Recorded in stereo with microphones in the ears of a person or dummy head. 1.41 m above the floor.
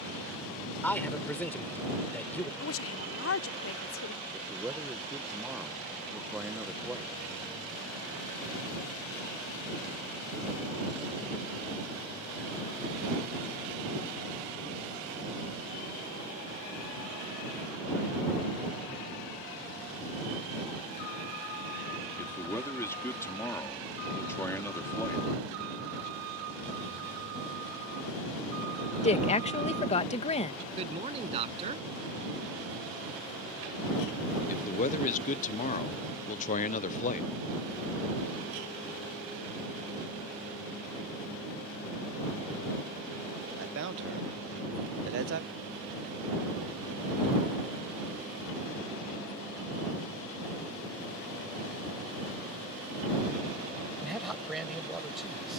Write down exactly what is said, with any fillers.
I have a presentiment that you... I wish I had a larger vacancy. If the weather is good tomorrow, we'll try another place. If the weather is good tomorrow, we'll try another flight. Dick actually forgot to grin. Good morning, Doctor. If the weather is good tomorrow, we'll try another flight. I found her. Teresa? And have hot brandy and water, cheese.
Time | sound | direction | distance
0.8 | a man speaking | 10° left (ahead or behind) | ?
2.6 | a woman speaking | 65° left (ahead or behind) | ?
4.3 | a man speaking | 5° right (ahead or behind) | ?
22.2 | a man speaking | 15° left (ahead or behind) | ?
29.0 | a woman speaking | 35° left (ahead or behind) | ?
30.8 | a man speaking | 30° right (ahead or behind) | ?
34.5 | a man speaking | 40° left (ahead or behind) | ?
43.6 | a man speaking | 65° right (ahead or behind) | ?
54.0 | a man speaking | centre (ahead or behind) | ?